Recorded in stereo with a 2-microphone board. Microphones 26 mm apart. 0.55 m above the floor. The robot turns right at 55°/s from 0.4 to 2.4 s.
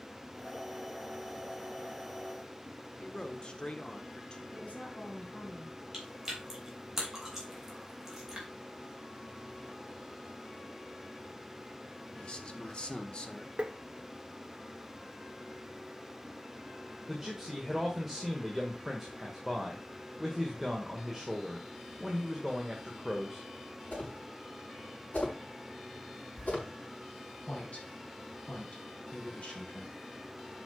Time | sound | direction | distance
3.0 | a man speaking | 30° left (ahead or behind) | 1.1 m
4.5 | a woman speaking | 65° left (ahead or behind) | 3 m
5.9 | chewing | 10° right (ahead or behind) | 3.5 m
12.1 | a man speaking | 35° left (ahead or behind) | 1.2 m
13.6 | tapping | 40° right (ahead or behind) | 0.7 m
17.1 | a man speaking | 5° right (ahead or behind) | 1.5 m
23.9 | a whoosh | 65° left (ahead or behind) | 4 m
27.5 | a woman speaking | 45° left (ahead or behind) | 3.5 m